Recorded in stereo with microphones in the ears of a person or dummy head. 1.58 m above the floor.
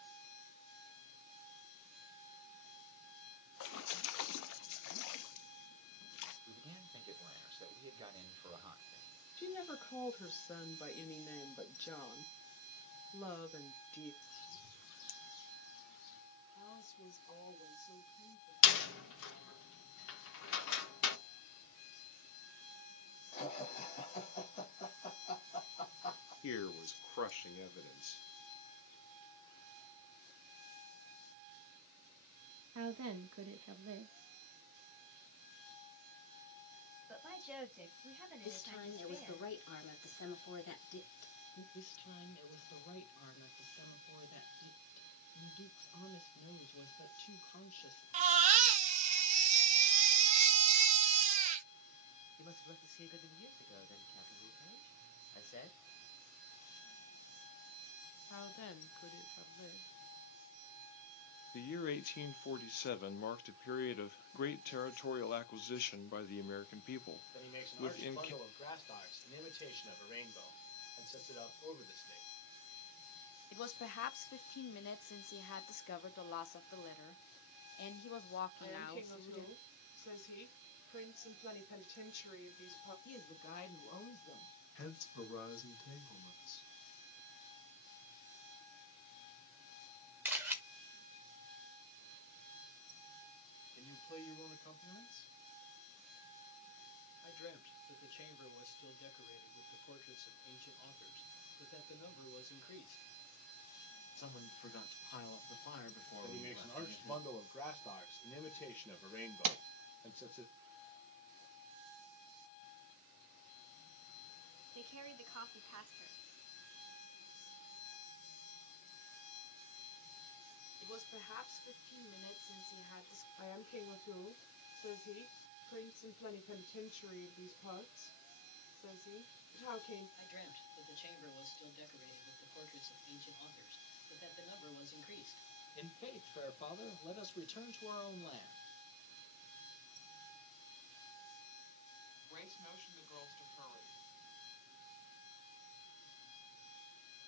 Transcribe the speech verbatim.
We began to think at last that we had gone in for a hot thing. She never called her son by any name but John. Love and deep. Alice was always so painful. Here was crushing evidence. How then could it have lived? But by Jove, Dick, we haven't This time it was the right arm of the semaphore that dipped. This time it was the right arm of the semaphore that dipped. And the Duke's honest nose was but too conscious. You must have left the secret of years ago, then, Captain Woodpage, I said. How then could it have lived? The year eighteen forty-seven marked a period of great territorial acquisition by the American people. Then he makes an arched bundle of grass stalks in imitation of a rainbow, and sets it out over the state. It was perhaps fifteen minutes since he had discovered the loss of the letter, and he was walking now through the... says he, Prince and Plenipotentiary of these parts. He is the guide who owns them. Hence arise entanglements. Can you play your own accompaniments? I dreamt that the chamber was still decorated with the portraits of ancient authors, but that the number was increased. Someone forgot to pile up the fire before then we he makes an arched bundle of grass stalks in imitation of a rainbow, and sets it... They carried the coffee past her. It was perhaps fifteen minutes since he had this... I am King O'Toole, says he, Prince and Plenipotentiary of these parts, says he. But how came... I dreamt that the chamber was still decorated with the portraits of ancient authors, but that the number was increased. In faith, fair father, let us return to our own land. Grace motioned the girls to hurry.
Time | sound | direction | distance
3.6 | a splash | 75° left (ahead or behind) | 0.5 m
6.5 | a man speaking | 25° right (ahead or behind) | 0.9 m
9.4 | a woman speaking | 10° left (ahead or behind) | 1.2 m
14.2 | a bird | 70° left (ahead or behind) | 1.0 m
16.6 | a woman speaking | 45° left (ahead or behind) | 1.7 m
18.6 | a door slam | 70° left (ahead or behind) | 1.3 m
23.3 | laughter | 35° left (ahead or behind) | 1.8 m
26.4 | a man speaking | 70° left (ahead or behind) | 0.8 m
32.8 | a woman speaking | 75° right (ahead or behind) | 0.6 m
37.1 | a woman speaking | 5° right (ahead or behind) | 1.6 m
38.4 | a woman speaking | 75° left (ahead or behind) | 1.8 m
41.7 | a woman speaking | 40° left (ahead or behind) | 1.3 m
48.1 | a baby crying | 40° right (ahead or behind) | 0.7 m
52.4 | a man speaking | 50° left (ahead or behind) | 0.9 m
58.3 | a woman speaking | 70° left (ahead or behind) | 0.7 m
61.5 | a man speaking | 55° left (ahead or behind) | 0.5 m
67.3 | a man speaking | 25° left (ahead or behind) | 1.8 m
73.5 | a woman speaking | 55° left (ahead or behind) | 0.5 m
78.6 | a woman speaking | 55° left (ahead or behind) | 2 m
83.0 | a woman speaking | 45° left (ahead or behind) | 1.0 m
84.8 | a man speaking | 75° left (ahead or behind) | 1.6 m
90.2 | a camera shutter | 10° right (ahead or behind) | 0.7 m
93.8 | a man speaking | 30° left (ahead or behind) | 2 m
97.2 | a man speaking | 85° left | 1.5 m
104.2 | a man speaking | 65° left (ahead or behind) | 1.8 m
106.2 | a man speaking | 10° left (ahead or behind) | 0.8 m
109.5 | a clap | 60° right (ahead or behind) | 1.1 m
114.8 | a woman speaking | 90° right | 0.7 m
120.8 | a woman speaking | 65° left (ahead or behind) | 1.0 m
123.4 | a woman speaking | 70° left (ahead or behind) | 1.0 m
130.2 | a man speaking | 45° left (ahead or behind) | 2.5 m
135.8 | a man speaking | 35° left (ahead or behind) | 1.1 m
142.3 | a woman speaking | 40° left (ahead or behind) | 2.5 m